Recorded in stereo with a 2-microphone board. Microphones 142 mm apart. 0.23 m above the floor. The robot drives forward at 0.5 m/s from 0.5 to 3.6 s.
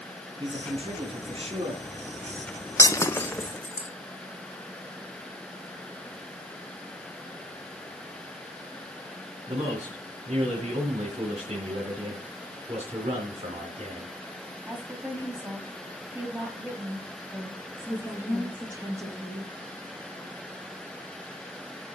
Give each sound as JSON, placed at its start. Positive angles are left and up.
{"t": 0.4, "sound": "a man speaking", "side_deg": -40, "distance_m": 3.0}
{"t": 2.8, "sound": "breaking glass", "side_deg": 20, "distance_m": 0.6}
{"t": 9.5, "sound": "a man speaking", "side_deg": -50, "distance_m": 2.0}
{"t": 14.7, "sound": "a woman speaking", "side_deg": -10, "distance_m": 1.7}
{"t": 17.9, "sound": "a woman speaking", "side_deg": -20, "distance_m": 2.0}